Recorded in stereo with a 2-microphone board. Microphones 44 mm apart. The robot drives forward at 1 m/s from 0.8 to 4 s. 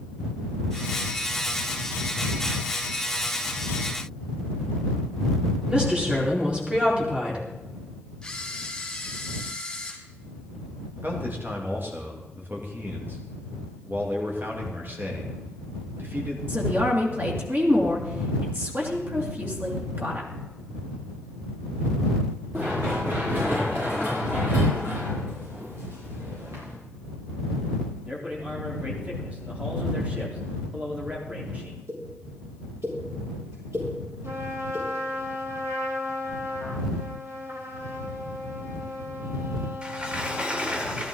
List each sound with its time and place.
5.7 s a woman speaking: 25° right (ahead or behind), 4 m
8.2 s a camera shutter: 10° left (ahead or behind), 3 m
11.0 s a man speaking: 45° right (ahead or behind), 2.5 m
16.5 s a woman speaking: 45° right (ahead or behind), 2.5 m
22.5 s running footsteps: 50° right (ahead or behind), 7 m; by 26.8 s 65° right (ahead or behind), 8.5 m
28.1 s a man speaking: 30° right (ahead or behind), 4 m
31.9 s a pop: 80° right, 5.5 m
34.2 s a trumpet: 65° right (ahead or behind), 2.5 m
39.8 s a sliding door: 25° right (ahead or behind), 1.5 m